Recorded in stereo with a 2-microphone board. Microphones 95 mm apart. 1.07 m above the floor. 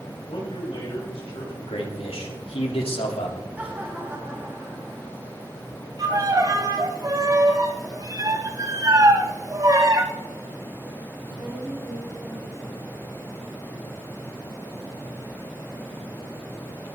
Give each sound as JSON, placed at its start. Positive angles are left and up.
{"t": 0.3, "sound": "a man speaking", "side_deg": 85, "distance_m": 7.0}
{"t": 1.6, "sound": "a man speaking", "side_deg": 80, "distance_m": 2.5}
{"t": 3.6, "sound": "laughter", "side_deg": -20, "distance_m": 1.9}
{"t": 6.0, "sound": "a violin", "side_deg": -40, "distance_m": 1.5}
{"t": 11.3, "sound": "a woman speaking", "side_deg": -35, "distance_m": 6.5}